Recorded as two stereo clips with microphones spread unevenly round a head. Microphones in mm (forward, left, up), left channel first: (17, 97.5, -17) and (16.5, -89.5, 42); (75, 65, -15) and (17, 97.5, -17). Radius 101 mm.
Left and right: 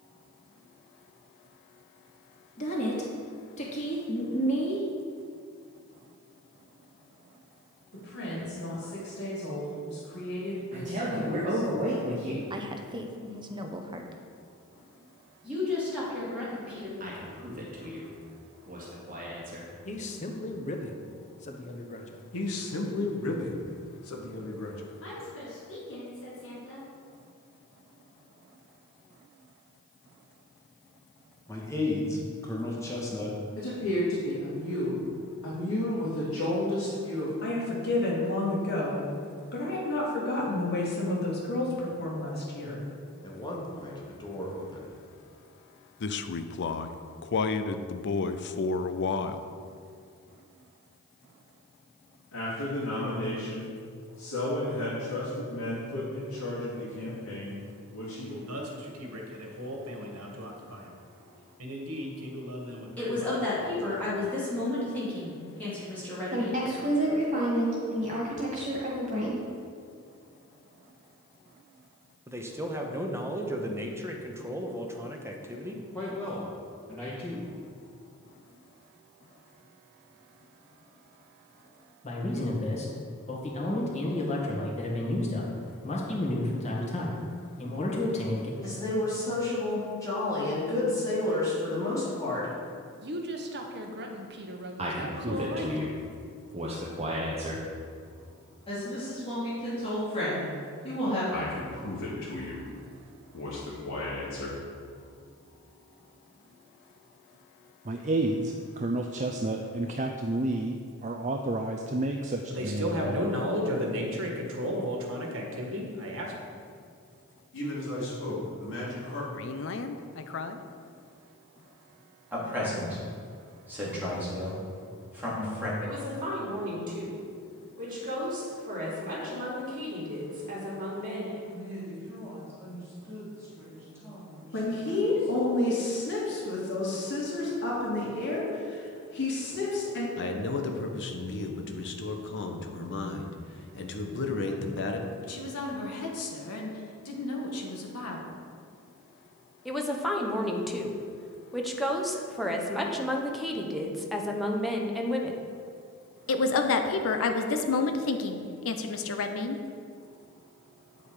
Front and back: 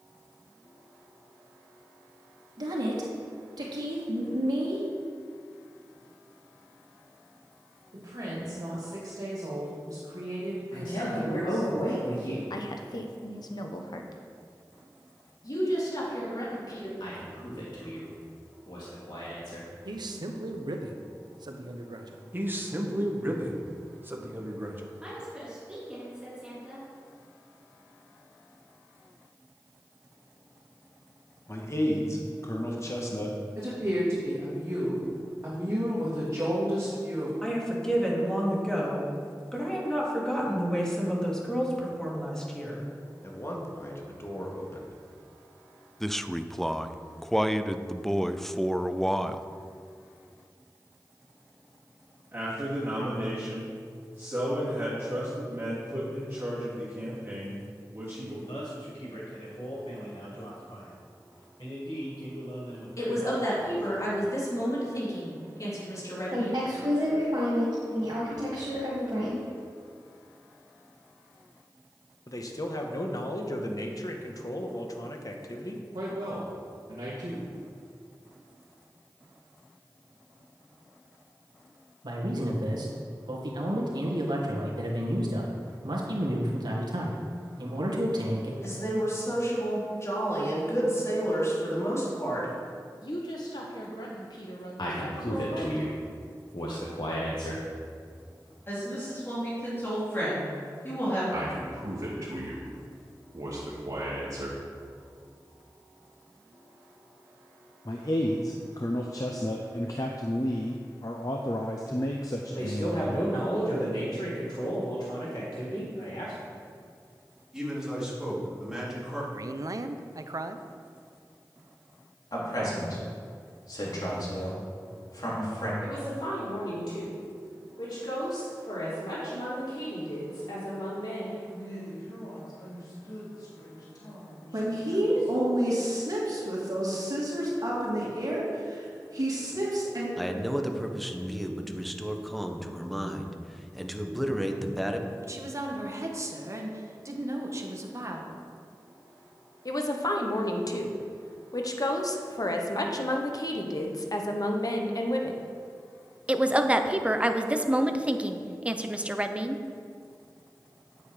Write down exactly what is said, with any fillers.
Done it? To keep me? The prince, now six days old, was created... I tell you, you're overweight, Nikki. I had faith in his noble heart. You just stop your brother, Peter. I can prove it to you, was the quiet answer. He's simply ribbing, said the undergraduate. He's simply ribbing, said the undergraduate. I was supposed to speak in, said Santa. My aides, Colonel Chestnut. It appeared to be a mule, a mule with a jaundiced view. I am forgiven long ago, but I have not forgotten the way some of those girls performed last year. At one point, the door opened. This reply quieted the boy for a while. After the nomination, Selwyn had trusted men put in charge of the campaign, which he will thus to keep it a whole family now to occupy. And indeed, came below them. It was of that paper I was this moment thinking, answered Mister Redmond. An exquisite refinement in the architecture of the brain. But they still have no knowledge of the nature and control of ultronic activity? Quite well, and I too. By reason of this, both the element and the electrolyte that have been used up must be renewed from time to time, in order to obtain... As they were sociable, jolly, and good sailors for the most part. You just stop your brother, Peter. I can prove it to you, was the quiet answer. As Missus Wilmington's old friend, you will have... I can prove it to you, was the quiet answer. My aides, Colonel Chestnut and Captain Lee, are authorized to make such things. They still have no knowledge of the nature and control of ultronic activity? I asked. Even as I spoke, the magic carpet. Greenland? I cried. A present, said Tronsdale, from a friend. It was a fine morning, too, which goes for as much among katydids as among men. When he only snips with those scissors up in the air, he snips and... I had no other purpose in view but to restore calm to her mind, and to obliterate the bad... She was out of her head, sir, and didn't know what she was about. It was a fine morning, too, which goes for as much among the katydids as among men and women. It was of that paper I was this moment thinking, answered Mister Redmayne.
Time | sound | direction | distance
2.6 | a woman speaking | 150° left | 2.5 m
7.9 | a woman speaking | 125° left | 3 m
10.7 | a man speaking | 40° right | 2.5 m
12.5 | a woman speaking | 30° right | 1.0 m
15.4 | a woman speaking | 5° right | 4 m
17.0 | a man speaking | 50° right | 2 m
19.9 | a man speaking | 150° left | 1.0 m
22.3 | a man speaking | 90° left | 1.7 m
25.0 | a woman speaking | 75° left | 3.5 m
31.5 | a man speaking | 5° left | 1.3 m
33.5 | a woman speaking | 90° left | 3.5 m
37.4 | a woman speaking | 50° left | 3 m
43.2 | a man speaking | 15° left | 2.0 m
46.0 | a man speaking | 55° left | 0.7 m
52.3 | a man speaking | 90° left | 3.5 m
58.5 | a man speaking | 85° right | 1.9 m
63.0 | a woman speaking | 5° left | 3.5 m
66.3 | a woman speaking | 145° right | 1.6 m
72.3 | a man speaking | 25° right | 1.1 m
75.9 | a man speaking | straight behind | 1.4 m
82.0 | a man speaking | 150° left | 1.9 m
88.6 | a woman speaking | 15° left | 3.5 m
93.0 | a woman speaking | 65° right | 1.2 m
94.8 | a man speaking | 35° right | 1.1 m
98.7 | a woman speaking | 25° left | 3.5 m
101.3 | a man speaking | 125° left | 1.6 m
107.8 | a man speaking | 60° right | 0.5 m
112.5 | a man speaking | 85° right | 1.8 m
117.5 | a man speaking | 70° left | 4 m
119.3 | a man speaking | 125° left | 0.7 m
122.3 | a man speaking | 10° right | 3.5 m
125.8 | a woman speaking | 45° right | 4 m
131.5 | a woman speaking | 15° right | 3 m
134.5 | a woman speaking | 125° left | 2.5 m
140.2 | a man speaking | 60° left | 1.2 m
145.2 | a woman speaking | 110° left | 1.4 m
149.7 | a woman speaking | straight ahead | 1.2 m
156.3 | a woman speaking | 80° left | 1.0 m